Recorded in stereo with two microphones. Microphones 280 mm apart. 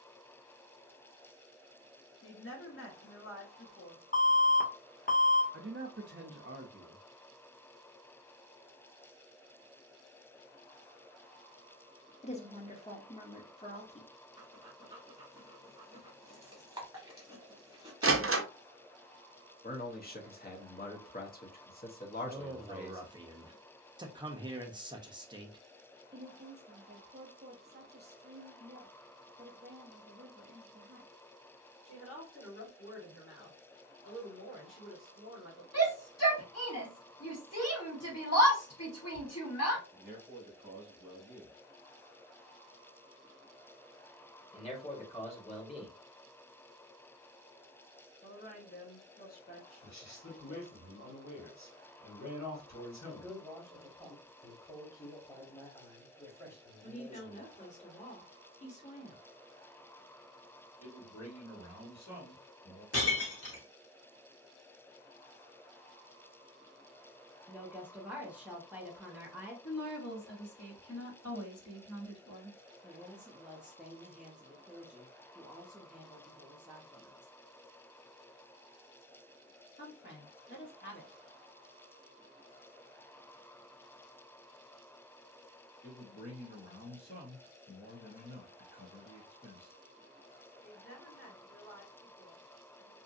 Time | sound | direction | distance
2.2 | a woman speaking | 45° left (ahead or behind) | 1.2 m
4.1 | an alarm | 30° left (ahead or behind) | 1.1 m
5.5 | a man speaking | 45° right (ahead or behind) | 0.5 m
12.2 | a woman speaking | 25° left (ahead or behind) | 0.8 m
14.4 | breathing | 15° right (ahead or behind) | 1.2 m
18.0 | a door slam | 50° right (ahead or behind) | 0.5 m
19.6 | a man speaking | 35° left (ahead or behind) | 0.8 m
22.2 | a man speaking | 15° right (ahead or behind) | 0.6 m
26.1 | a woman speaking | 35° right (ahead or behind) | 0.8 m
31.9 | a woman speaking | 45° left (ahead or behind) | 1.6 m
35.7 | a shout | 60° left (ahead or behind) | 1.2 m
39.9 | a man speaking | 25° right (ahead or behind) | 1.1 m
44.5 | a man speaking | 25° left (ahead or behind) | 1.1 m
48.2 | a woman speaking | 30° left (ahead or behind) | 0.9 m
49.8 | a man speaking | 75° left (ahead or behind) | 2.0 m
53.1 | a man speaking | 10° left (ahead or behind) | 1.3 m
56.8 | a woman speaking | 25° left (ahead or behind) | 1.2 m
60.8 | a man speaking | 75° left (ahead or behind) | 1.6 m
62.9 | breaking glass | 55° left (ahead or behind) | 1.1 m
67.5 | a woman speaking | 5° right (ahead or behind) | 1.0 m
69.6 | a woman speaking | 65° left (ahead or behind) | 1.9 m
72.8 | a woman speaking | centre (ahead or behind) | 0.6 m
79.8 | a woman speaking | 40° left (ahead or behind) | 1.4 m
85.8 | a man speaking | 35° left (ahead or behind) | 0.9 m
90.6 | a woman speaking | 35° left (ahead or behind) | 1.5 m